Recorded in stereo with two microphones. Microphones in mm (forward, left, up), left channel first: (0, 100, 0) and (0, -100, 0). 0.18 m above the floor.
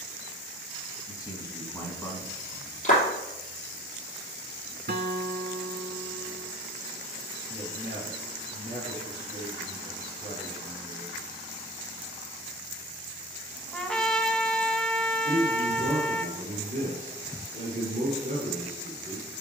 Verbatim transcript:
It seems to be quite fun. Yes, never, never persuade me to play on the It is remarkable what he did, as in most other instances.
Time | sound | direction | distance
1.1 | a man speaking | 20° left (ahead or behind) | 2 m
2.8 | a clap | 45° left (ahead or behind) | 3.5 m
4.9 | a guitar | 60° right (ahead or behind) | 0.5 m
7.5 | a man speaking | 25° left (ahead or behind) | 3 m
13.7 | a trumpet | 5° left (ahead or behind) | 0.6 m
15.2 | a man speaking | 40° right (ahead or behind) | 2 m